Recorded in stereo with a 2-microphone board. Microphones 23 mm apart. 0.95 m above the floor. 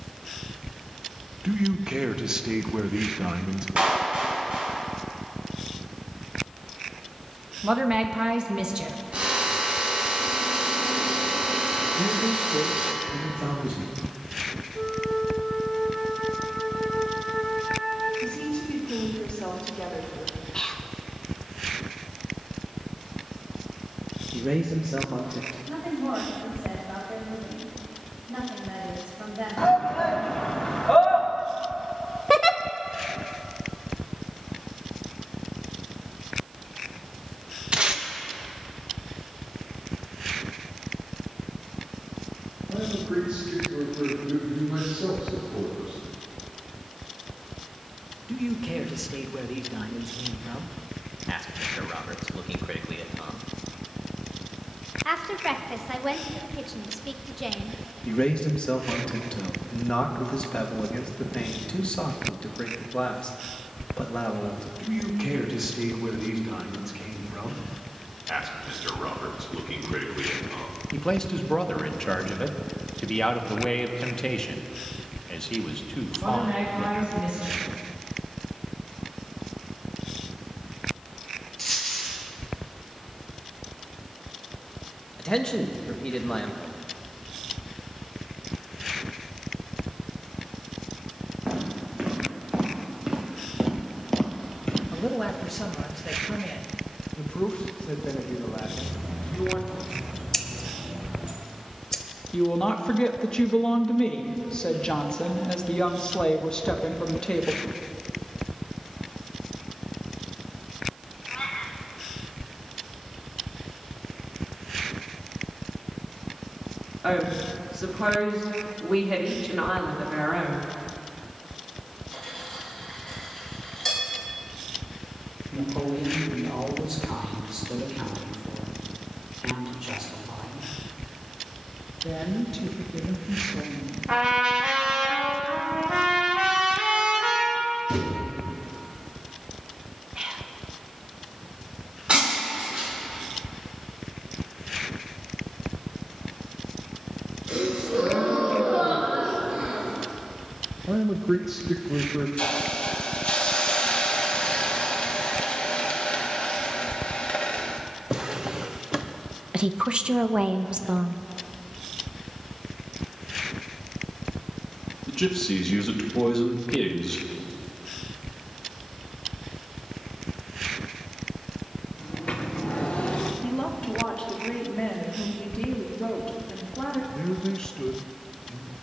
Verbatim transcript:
Do you care to state where these diamonds are? Mother Magpie's Mischief. ten thousand. She seems to be pulling herself together here. He raised himself on tiptoe. Nothing more can be said about their moving. Nothing, that is, from them. Oh! I'm a great stickler for who myself supporters. Do you care to state where these diamonds came from? Asked Mister Roberts, looking critically at Tom. After breakfast, I went to the kitchen to speak to Jane. He raised himself on tiptoe and knocked with his pebble against the pane too softly to break the glass, but loud enough. Do you care to state where these diamonds came from? Asked Mister Roberts, looking critically at Tom. He placed his brother in charge of it, to be out of the way of temptation, as he was too fond of liquor. Attention, repeated my uncle. A little after sunrise, they come in. The proofs, said Benedetto, laughing. You want... You will not forget that you belong to me, said Johnson, as the young slave was stepping from the table. Oh, suppose we have each an island of our own. Napoleon, the always kind, stood accounted for, and justified. Then to forgive and console me. I am a great stickler for... But he pushed her away and was gone. The gypsies use it to poison pigs. He loved to watch the great men whom he daily wrote and flattered. There they stood, in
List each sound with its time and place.
1.4 s a man speaking: 35° right (ahead or behind), 0.7 m
3.8 s a clap: 70° right (ahead or behind), 2.5 m
7.6 s a woman speaking: 40° right (ahead or behind), 0.9 m
9.1 s a drill: 70° right (ahead or behind), 1.9 m
11.9 s a man speaking: 80° right, 5 m
14.8 s a flute: 10° left (ahead or behind), 0.7 m
18.2 s a woman speaking: 60° left (ahead or behind), 2 m
20.5 s whispering: 30° left (ahead or behind), 0.7 m
24.3 s a man speaking: 40° right (ahead or behind), 0.8 m
25.7 s a woman speaking: 85° right, 5 m
29.6 s a shout: 35° left (ahead or behind), 1.9 m
32.3 s a giggle: centre (ahead or behind), 0.5 m
37.7 s tape being pulled: 50° right (ahead or behind), 0.9 m
42.7 s a man speaking: 55° right (ahead or behind), 3.5 m
48.3 s a man speaking: centre (ahead or behind), 0.8 m
55.0 s a woman speaking: centre (ahead or behind), 0.8 m
58.0 s a man speaking: 55° left (ahead or behind), 1.1 m
64.8 s a man speaking: 15° right (ahead or behind), 2 m
70.9 s a man speaking: 25° left (ahead or behind), 1.0 m
76.2 s a woman speaking: 70° right (ahead or behind), 3.5 m
81.6 s a dropped coin: 5° left (ahead or behind), 2.5 m
85.2 s a man speaking: 30° left (ahead or behind), 0.9 m
91.5 s footsteps: 55° right (ahead or behind), 3.5 m; by 94.8 s 50° left (ahead or behind), 1.3 m
94.9 s a man speaking: 5° left (ahead or behind), 1.2 m
97.2 s a man speaking: 65° left (ahead or behind), 1.2 m
98.6 s keys jangling: 60° right (ahead or behind), 5.5 m
100.3 s scissors: 15° left (ahead or behind), 0.7 m
102.3 s a woman speaking: 40° left (ahead or behind), 1.0 m
106.7 s a thud: 25° right (ahead or behind), 0.6 m
111.3 s a cat meowing: 50° left (ahead or behind), 1.7 m
117.0 s a woman speaking: 20° right (ahead or behind), 2 m
122.1 s cutlery clinking: 15° left (ahead or behind), 5.5 m
125.5 s a man speaking: 25° right (ahead or behind), 3.5 m
132.0 s a woman speaking: 5° left (ahead or behind), 1.5 m
134.1 s a trumpet: 50° right (ahead or behind), 1.8 m
137.9 s a thud: 50° right (ahead or behind), 3 m
140.2 s whispering: 40° right (ahead or behind), 1.0 m
142.1 s breaking glass: 60° right (ahead or behind), 5.5 m
147.5 s a gasp: 65° right (ahead or behind), 2.5 m
150.9 s a man speaking: 15° right (ahead or behind), 0.6 m
152.4 s a hiss: 80° left, 1.1 m
158.1 s a drawer: 30° right (ahead or behind), 0.6 m
159.5 s a woman speaking: 45° right (ahead or behind), 0.5 m
165.1 s a man speaking: 20° left (ahead or behind), 1.0 m
172.0 s a sliding door: 90° left, 0.8 m
173.4 s a woman speaking: 55° left (ahead or behind), 1.5 m
177.1 s a man speaking: 35° left (ahead or behind), 0.7 m